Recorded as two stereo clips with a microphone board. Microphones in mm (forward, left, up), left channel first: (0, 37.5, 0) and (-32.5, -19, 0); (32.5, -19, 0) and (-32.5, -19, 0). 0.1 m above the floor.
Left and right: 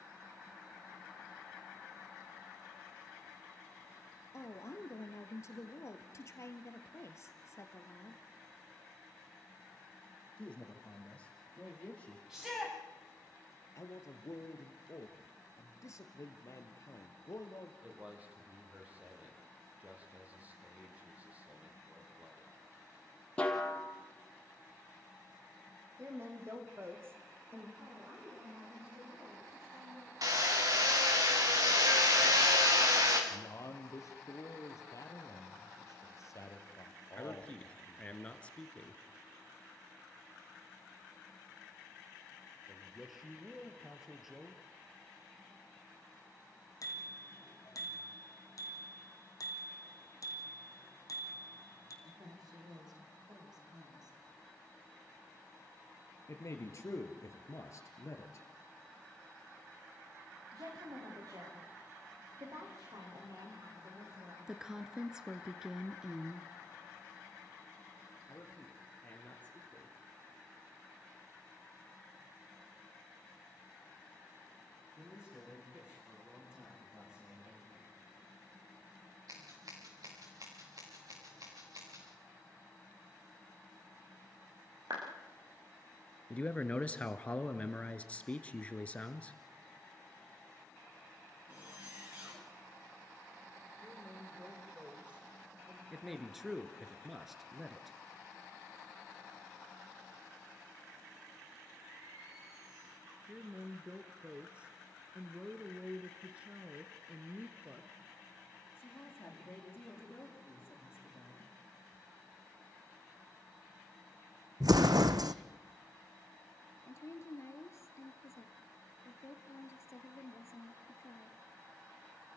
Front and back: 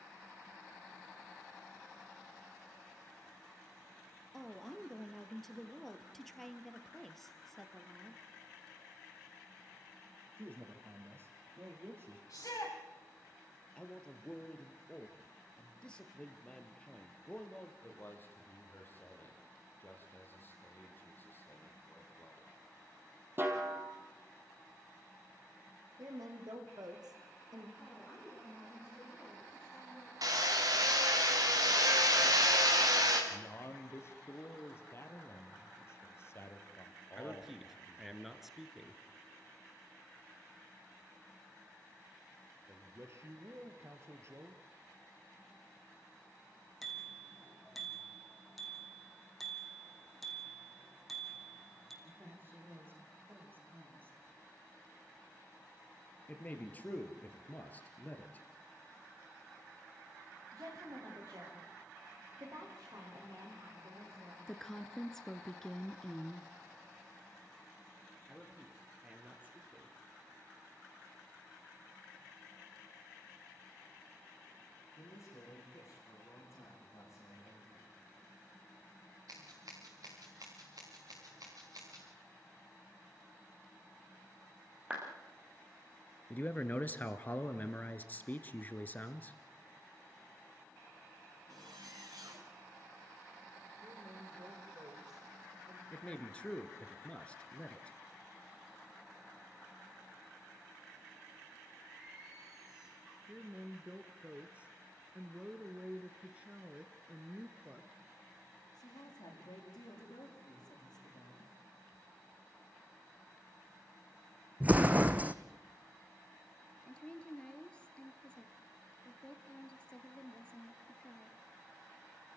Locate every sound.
4.3 s a woman speaking: 85° left, 2 m
10.4 s a man speaking: 130° left, 5 m
12.3 s a shout: 40° right, 9 m
13.8 s a man speaking: 70° left, 2 m
17.8 s a man speaking: 55° right, 4.5 m
23.4 s a snare drum: 130° left, 3.5 m
26.0 s a woman speaking: 175° right, 4.5 m
27.8 s a woman speaking: 75° right, 8.5 m
30.2 s hammering: 150° right, 5 m
33.3 s a man speaking: 40° left, 2.5 m
37.2 s a man speaking: 100° left, 1.6 m
42.7 s a man speaking: 155° left, 2.5 m
46.8 s a bicycle bell: 90° left, 3 m
52.0 s a woman speaking: 120° right, 6.5 m
56.3 s a man speaking: 55° left, 2 m
60.5 s a woman speaking: 140° right, 8.5 m
64.5 s a woman speaking: 65° right, 1.2 m
68.3 s a man speaking: 115° left, 2.5 m
75.0 s a man speaking: 45° right, 9 m
79.3 s scissors: 145° right, 7 m
84.9 s a clap: 105° right, 6.5 m
86.3 s a man speaking: 15° left, 1.2 m
91.5 s a zipper: 175° right, 4.5 m
93.8 s a woman speaking: 165° left, 6 m
95.9 s a man speaking: 40° right, 1.6 m
101.8 s singing: 95° right, 9 m
103.3 s a woman speaking: 155° right, 1.3 m
108.8 s a woman speaking: straight ahead, 6.5 m
114.6 s an explosion: 110° right, 0.8 m
116.9 s a woman speaking: 65° left, 1.6 m